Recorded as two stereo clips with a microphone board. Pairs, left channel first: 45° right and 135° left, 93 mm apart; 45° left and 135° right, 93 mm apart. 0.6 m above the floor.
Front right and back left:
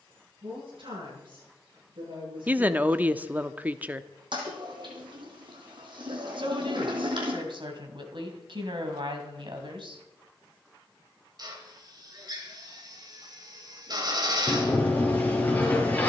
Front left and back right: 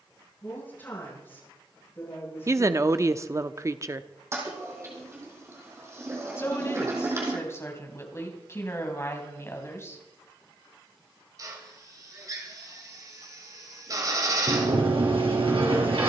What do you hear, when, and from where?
0.4 s a woman speaking: 110° left, 8 m; by 3.0 s 105° left, 9.5 m
2.5 s a woman speaking: 165° right, 0.8 m
4.3 s a toilet flushing: 165° left, 4.5 m
6.4 s a woman speaking: 105° left, 3.5 m
11.4 s a drill: 175° left, 2.5 m
14.5 s a sliding door: 115° right, 4 m